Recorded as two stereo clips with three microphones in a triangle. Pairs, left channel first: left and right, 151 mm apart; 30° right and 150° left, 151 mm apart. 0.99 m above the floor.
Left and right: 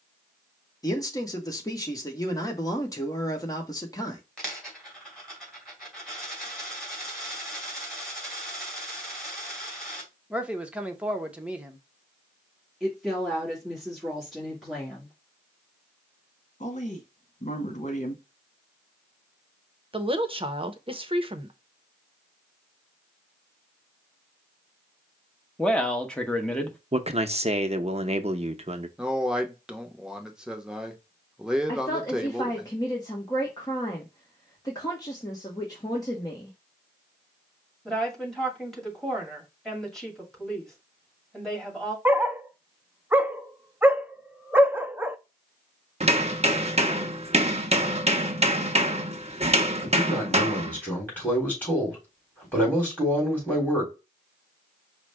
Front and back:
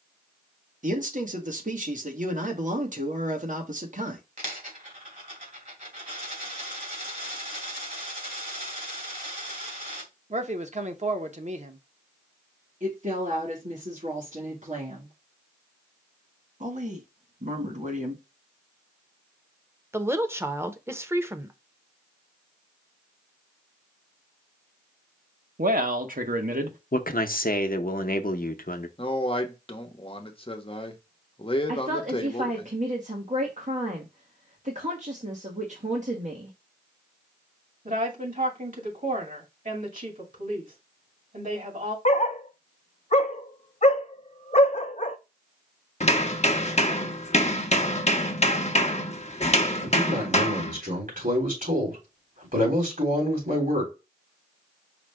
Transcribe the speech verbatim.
The instincts of the species that you and I belong to are of an opposite kind. Murphy was coming forward to meet him. It fell out as Missus Ralston had planned. "Bully," murmured William. "The little child is free from them." "Well," Trigger admitted, "what can I say that will enable you to under—" "Oh, I don't want it," says I. "Lay it I on the table." I felt as if I had and... committed some great crime, the consciousness of which haunted me. "But I've been talking to the coroner and the chief of police, and they have all..." I did not know I was drunk till I was told, but I must go on with my work.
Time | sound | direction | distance
0.8 | a man speaking | 150° left | 1.2 m
4.4 | a dropped coin | 175° left | 2.5 m
10.3 | a man speaking | 170° right | 0.9 m
12.8 | a woman speaking | straight behind | 2.5 m
16.6 | a woman speaking | 120° left | 1.4 m
19.9 | a woman speaking | 135° right | 0.7 m
25.6 | a man speaking | 170° left | 0.9 m
26.9 | a man speaking | 45° right | 0.7 m
29.0 | a man speaking | 10° right | 0.9 m
31.7 | a woman speaking | 150° left | 1.0 m
37.9 | a woman speaking | 175° left | 2 m
42.0 | a dog barking | 15° right | 0.5 m
46.0 | hammering | 60° right | 0.6 m
49.8 | a man speaking | 165° left | 3.5 m